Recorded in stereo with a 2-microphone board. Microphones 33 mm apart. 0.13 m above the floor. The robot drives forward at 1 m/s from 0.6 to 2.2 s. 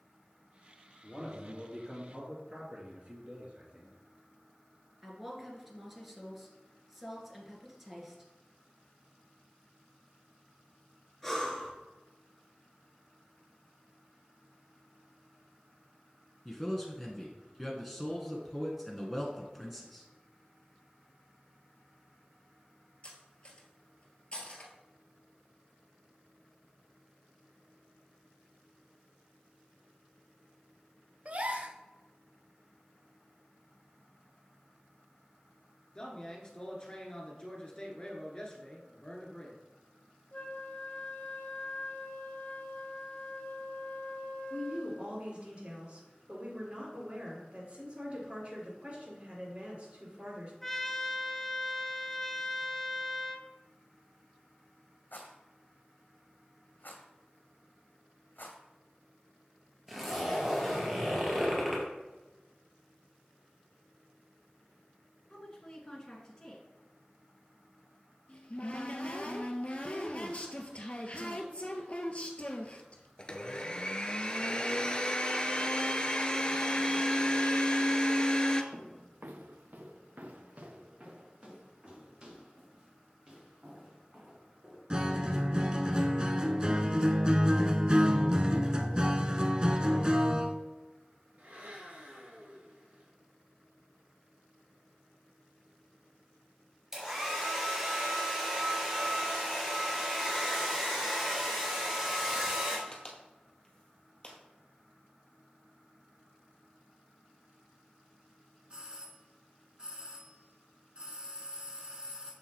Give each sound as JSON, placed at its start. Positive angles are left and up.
{"t": 1.0, "sound": "a man speaking", "side_deg": -30, "distance_m": 3.0}
{"t": 5.0, "sound": "a woman speaking", "side_deg": -5, "distance_m": 1.8}
{"t": 11.2, "sound": "breathing", "side_deg": 0, "distance_m": 2.0}
{"t": 16.4, "sound": "a man speaking", "side_deg": 0, "distance_m": 1.1}
{"t": 23.0, "sound": "cutlery clinking", "side_deg": 35, "distance_m": 1.5}
{"t": 31.2, "sound": "a gasp", "side_deg": -50, "distance_m": 0.6}
{"t": 36.0, "sound": "a man speaking", "side_deg": 25, "distance_m": 1.5}
{"t": 40.3, "sound": "a flute", "side_deg": 55, "distance_m": 1.0}
{"t": 44.5, "sound": "a woman speaking", "side_deg": -40, "distance_m": 3.0}
{"t": 50.6, "sound": "a trumpet", "side_deg": 15, "distance_m": 0.5}
{"t": 55.1, "sound": "a rattle", "side_deg": 75, "distance_m": 1.2}
{"t": 59.9, "sound": "a zipper", "side_deg": -10, "distance_m": 2.0}
{"t": 65.3, "sound": "a woman speaking", "side_deg": 15, "distance_m": 1.4}
{"t": 68.3, "sound": "a cupboard door", "side_deg": 45, "distance_m": 0.8}
{"t": 73.2, "sound": "a blender", "side_deg": 35, "distance_m": 0.5}
{"t": 78.7, "sound": "footsteps", "side_deg": -50, "distance_m": 0.7}
{"t": 84.9, "sound": "a guitar", "side_deg": -30, "distance_m": 0.6}
{"t": 91.4, "sound": "a blender", "side_deg": -50, "distance_m": 2.0}
{"t": 96.9, "sound": "a hair dryer", "side_deg": -10, "distance_m": 2.5}
{"t": 102.9, "sound": "a crack", "side_deg": 25, "distance_m": 1.6}
{"t": 108.7, "sound": "a doorbell", "side_deg": -30, "distance_m": 1.6}